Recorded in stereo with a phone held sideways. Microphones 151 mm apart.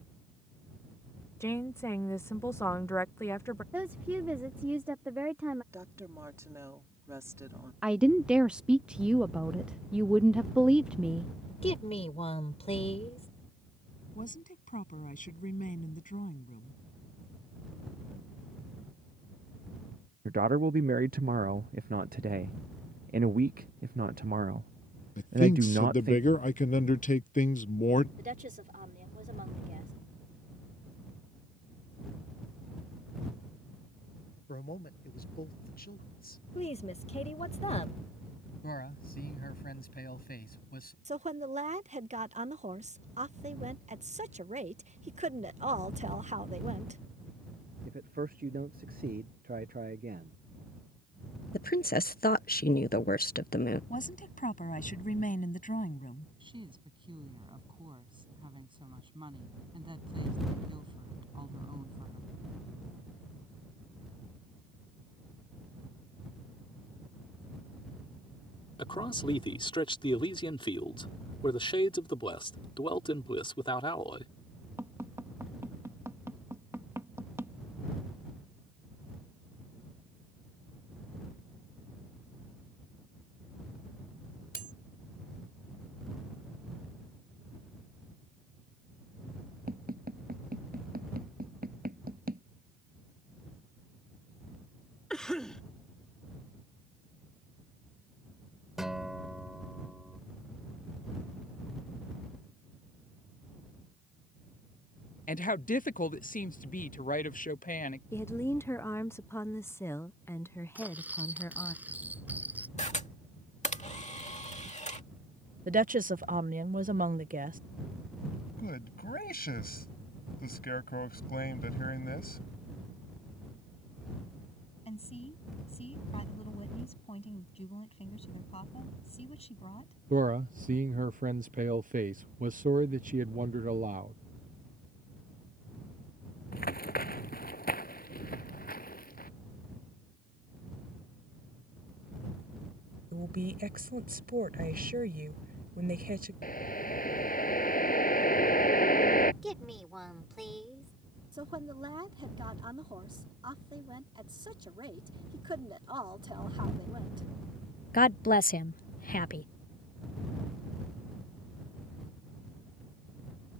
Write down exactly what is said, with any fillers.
Jane sang this simple song directly after those few visits used up the very time Doctor Martineau rested on. I didn't dare speak to you about it. You wouldn't have believed me. Give me one, please. Wasn't it proper I should remain in the drawing room? Your daughter will be married tomorrow, if not today. In a week, if not tomorrow. I and think, I do said not the think beggar, I can undertake things more. The Duchess of Omnium was among the guests. For a moment, it was both the children's. Please, Miss Katie, what's that? Cora, seeing her friend's pale face, was... So when the lad had got on the horse, off they went at such a rate, he couldn't at all tell how they went. If at first you don't succeed, try, try again. The princess thought she knew the worst of the moon. Wasn't it proper I should remain in the drawing room? She is peculiar, of course, having so much money, and that place like Guildford, all her own for her. Across Lethe stretched the Elysian fields, where the shades of the blessed dwelt in bliss without alloy. And how difficult it seems to be to write of Chopin. She had leaned her arms upon the sill and her head upon her arm. The Duchess of Omnium was among the guests. Good gracious! The Scarecrow exclaimed at hearing this. And see, see, cried the little Whitneys, pointing with jubilant fingers to their papa. See what she brought? Dora, seeing her friend's pale face, was sorry that she had wondered aloud. It will be excellent sport, I assure you, when they catch a... Get me one, please. So when the lad had got on the horse, off they went at such a rate, he couldn't at all tell how they went. God bless him. Happy.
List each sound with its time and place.
1.4 s a woman speaking: 15° left (ahead or behind)
3.7 s a woman speaking: 15° right (ahead or behind)
5.7 s a woman speaking: 20° right (ahead or behind)
7.8 s a woman speaking: 5° right (ahead or behind)
11.6 s a woman speaking: 45° left (ahead or behind)
14.2 s a woman speaking: 60° left (ahead or behind)
20.2 s a man speaking: 75° right (ahead or behind)
25.2 s a man speaking: 60° left (ahead or behind)
28.2 s a woman speaking: 65° right (ahead or behind)
34.5 s a man speaking: 80° left
36.5 s a woman speaking: 45° left (ahead or behind)
38.6 s a man speaking: 85° left
41.0 s a woman speaking: 50° right (ahead or behind)
47.9 s a man speaking: 75° right (ahead or behind)
51.5 s a woman speaking: 80° left
53.9 s a woman speaking: 60° left (ahead or behind)
56.4 s a woman speaking: 35° right (ahead or behind)
68.8 s a man speaking: 35° left (ahead or behind)
74.8 s tapping: 15° right (ahead or behind)
84.5 s cutlery clinking: 75° left (ahead or behind)
89.7 s tapping: 75° right (ahead or behind)
95.1 s a cough: 5° left (ahead or behind)
98.8 s a guitar: 5° right (ahead or behind)
105.3 s a woman speaking: 65° left (ahead or behind)
108.1 s a woman speaking: 15° left (ahead or behind)
110.8 s cutlery clinking: 10° right (ahead or behind)
112.8 s a camera shutter: 50° left (ahead or behind)
115.7 s a woman speaking: 65° right (ahead or behind)
118.6 s a man speaking: 80° left
124.8 s a woman speaking: 40° left (ahead or behind)
130.1 s a man speaking: 60° right (ahead or behind)
136.5 s running footsteps: 80° left; by 139.3 s 70° left (ahead or behind)
143.1 s a woman speaking: 75° right (ahead or behind)
146.4 s a whoosh: 70° left (ahead or behind)
149.4 s a woman speaking: centre (ahead or behind)
151.3 s a woman speaking: 30° right (ahead or behind)
157.9 s a woman speaking: 70° left (ahead or behind)